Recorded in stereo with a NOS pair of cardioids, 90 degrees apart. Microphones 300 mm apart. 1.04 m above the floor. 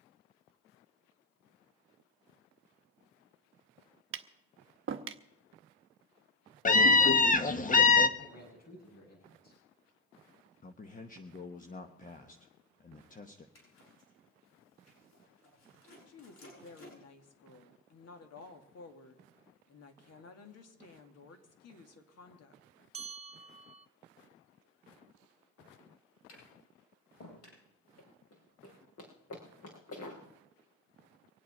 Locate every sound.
4.1 s tapping: 40° right, 1.0 m
6.7 s a scream: 30° left, 1.5 m
8.2 s a man speaking: 60° left, 6 m
10.6 s a man speaking: 25° left, 1.1 m
13.6 s a zipper: 60° left, 9 m
16.1 s a woman speaking: 60° left, 2.5 m
22.9 s a bell: 20° right, 0.5 m
26.3 s tapping: 55° left, 8 m
28.0 s running footsteps: 55° left, 5 m